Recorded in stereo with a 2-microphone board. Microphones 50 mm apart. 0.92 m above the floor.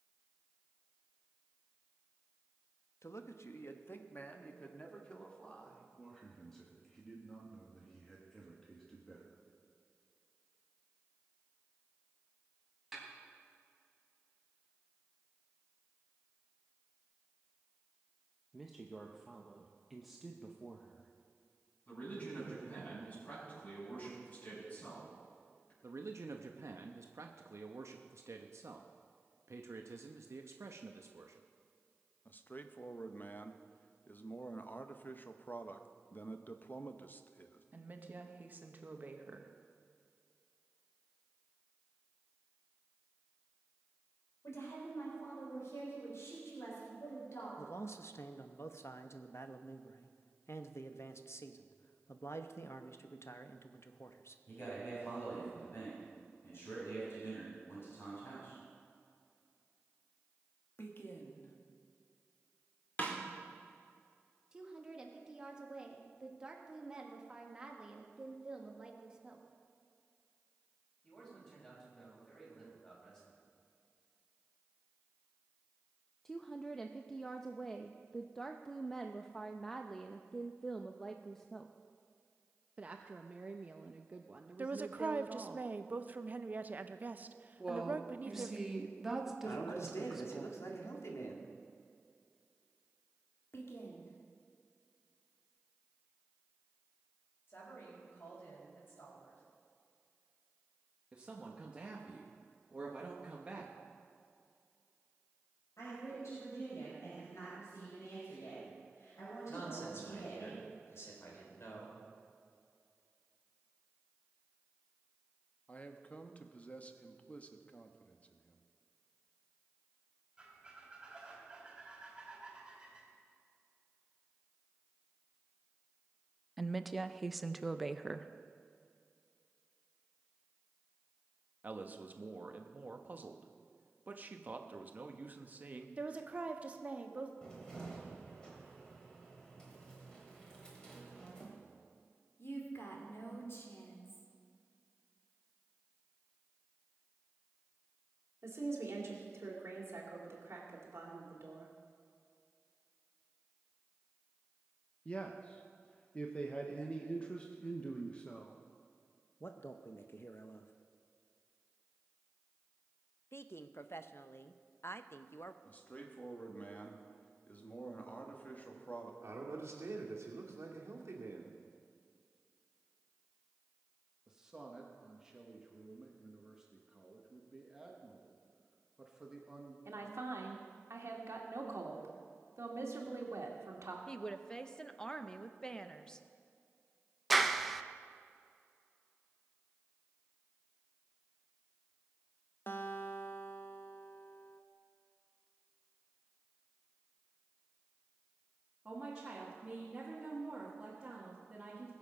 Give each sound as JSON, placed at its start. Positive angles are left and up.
{"t": 3.0, "sound": "a man speaking", "side_deg": 75, "distance_m": 0.9}
{"t": 6.0, "sound": "a man speaking", "side_deg": 10, "distance_m": 1.8}
{"t": 12.9, "sound": "a snare drum", "side_deg": 0, "distance_m": 4.0}
{"t": 18.5, "sound": "a woman speaking", "side_deg": 0, "distance_m": 0.9}
{"t": 21.9, "sound": "a man speaking", "side_deg": 30, "distance_m": 5.5}
{"t": 25.8, "sound": "a man speaking", "side_deg": -70, "distance_m": 0.7}
{"t": 32.2, "sound": "a man speaking", "side_deg": 40, "distance_m": 0.8}
{"t": 37.7, "sound": "a woman speaking", "side_deg": -40, "distance_m": 1.2}
{"t": 44.4, "sound": "a woman speaking", "side_deg": 65, "distance_m": 4.0}
{"t": 47.6, "sound": "a man speaking", "side_deg": 65, "distance_m": 0.8}
{"t": 54.5, "sound": "a man speaking", "side_deg": 50, "distance_m": 6.0}
{"t": 60.8, "sound": "a woman speaking", "side_deg": 50, "distance_m": 1.9}
{"t": 63.0, "sound": "a snare drum", "side_deg": 30, "distance_m": 2.0}
{"t": 64.5, "sound": "a woman speaking", "side_deg": -15, "distance_m": 1.8}
{"t": 71.0, "sound": "a man speaking", "side_deg": 15, "distance_m": 5.5}
{"t": 76.2, "sound": "a woman speaking", "side_deg": 10, "distance_m": 0.5}
{"t": 82.8, "sound": "a woman speaking", "side_deg": -25, "distance_m": 0.6}
{"t": 84.6, "sound": "a woman speaking", "side_deg": -35, "distance_m": 0.6}
{"t": 87.6, "sound": "a woman speaking", "side_deg": -5, "distance_m": 1.6}
{"t": 89.4, "sound": "a man speaking", "side_deg": 70, "distance_m": 2.0}
{"t": 93.5, "sound": "a woman speaking", "side_deg": 55, "distance_m": 1.8}
{"t": 97.5, "sound": "a woman speaking", "side_deg": 50, "distance_m": 4.5}
{"t": 101.1, "sound": "a man speaking", "side_deg": -20, "distance_m": 1.2}
{"t": 105.8, "sound": "a woman speaking", "side_deg": 70, "distance_m": 5.5}
{"t": 109.5, "sound": "a man speaking", "side_deg": 55, "distance_m": 3.5}
{"t": 115.7, "sound": "a man speaking", "side_deg": 30, "distance_m": 1.0}
{"t": 120.4, "sound": "a squeak", "side_deg": -15, "distance_m": 3.0}
{"t": 126.6, "sound": "a woman speaking", "side_deg": 0, "distance_m": 0.5}
{"t": 131.6, "sound": "a man speaking", "side_deg": -35, "distance_m": 1.0}
{"t": 136.0, "sound": "a woman speaking", "side_deg": -30, "distance_m": 1.2}
{"t": 137.4, "sound": "a cupboard door", "side_deg": 15, "distance_m": 3.0}
{"t": 142.4, "sound": "a woman speaking", "side_deg": 55, "distance_m": 2.5}
{"t": 148.4, "sound": "a woman speaking", "side_deg": -65, "distance_m": 2.5}
{"t": 155.1, "sound": "a man speaking", "side_deg": 25, "distance_m": 0.9}
{"t": 159.4, "sound": "a man speaking", "side_deg": 50, "distance_m": 0.6}
{"t": 163.3, "sound": "a woman speaking", "side_deg": 55, "distance_m": 0.6}
{"t": 165.7, "sound": "a man speaking", "side_deg": 30, "distance_m": 1.5}
{"t": 169.2, "sound": "a man speaking", "side_deg": -70, "distance_m": 2.0}
{"t": 174.3, "sound": "a man speaking", "side_deg": -15, "distance_m": 1.3}
{"t": 179.8, "sound": "a woman speaking", "side_deg": -70, "distance_m": 2.0}
{"t": 184.1, "sound": "a woman speaking", "side_deg": 15, "distance_m": 0.7}
{"t": 187.3, "sound": "a clap", "side_deg": 0, "distance_m": 0.6}
{"t": 192.7, "sound": "a guitar", "side_deg": 45, "distance_m": 0.8}
{"t": 198.8, "sound": "a woman speaking", "side_deg": -20, "distance_m": 1.8}